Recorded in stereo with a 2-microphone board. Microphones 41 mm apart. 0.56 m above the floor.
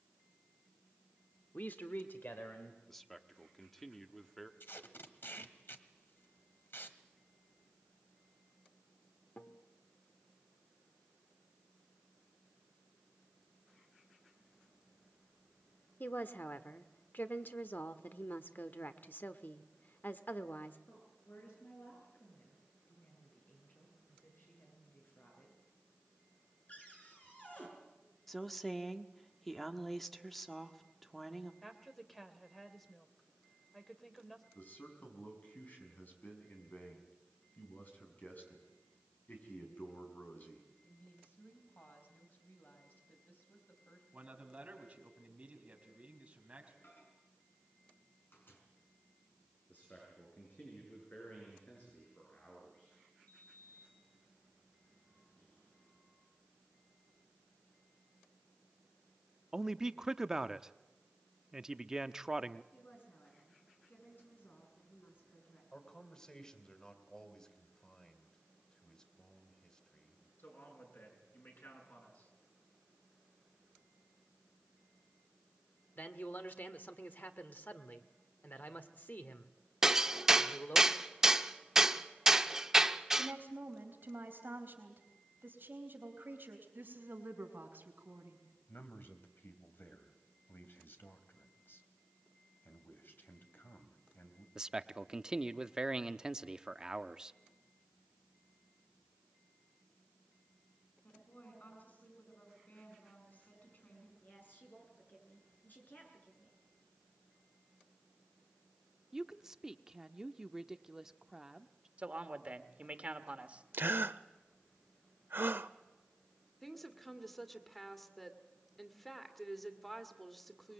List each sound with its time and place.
1.5 s a man speaking: 50° left (ahead or behind), 1.2 m; by 2.8 s 65° left (ahead or behind), 2.5 m
2.9 s a man speaking: 10° left (ahead or behind), 1.3 m
4.6 s tape being pulled: 75° left (ahead or behind), 1.3 m
9.4 s a guitar: 55° left (ahead or behind), 1.4 m
16.0 s a woman speaking: 60° left (ahead or behind), 1.2 m
20.9 s a woman speaking: 80° left, 9.5 m
26.7 s a cupboard door: 35° left (ahead or behind), 5.5 m
28.3 s a woman speaking: 5° left (ahead or behind), 1.3 m
31.6 s a woman speaking: 5° left (ahead or behind), 1.9 m
34.5 s a man speaking: 45° left (ahead or behind), 5.5 m
40.8 s a woman speaking: 55° left (ahead or behind), 3.5 m
44.1 s a man speaking: 35° right (ahead or behind), 4.5 m
46.8 s a microwave: 65° left (ahead or behind), 5.5 m
49.7 s a man speaking: 45° left (ahead or behind), 6.5 m
53.3 s a sliding door: 50° left (ahead or behind), 9 m
59.5 s a man speaking: 15° right (ahead or behind), 0.6 m
62.7 s a woman speaking: 55° left (ahead or behind), 7.5 m
65.7 s a man speaking: 20° left (ahead or behind), 2.5 m
70.4 s a man speaking: 70° left (ahead or behind), 7 m
76.0 s a man speaking: 55° left (ahead or behind), 1.6 m
79.8 s hammering: 10° right (ahead or behind), 0.8 m
83.2 s a woman speaking: 65° right (ahead or behind), 3.5 m
86.8 s a woman speaking: 60° right (ahead or behind), 4.5 m
88.7 s a man speaking: 65° left (ahead or behind), 2.5 m
94.5 s a man speaking: 20° right (ahead or behind), 0.6 m
101.0 s a woman speaking: 50° left (ahead or behind), 6 m
104.2 s a woman speaking: 50° left (ahead or behind), 7 m
109.1 s a woman speaking: 15° right (ahead or behind), 0.9 m
112.0 s a man speaking: 35° right (ahead or behind), 1.5 m
113.7 s a gasp: 70° right (ahead or behind), 0.6 m
116.6 s a woman speaking: 5° left (ahead or behind), 2.0 m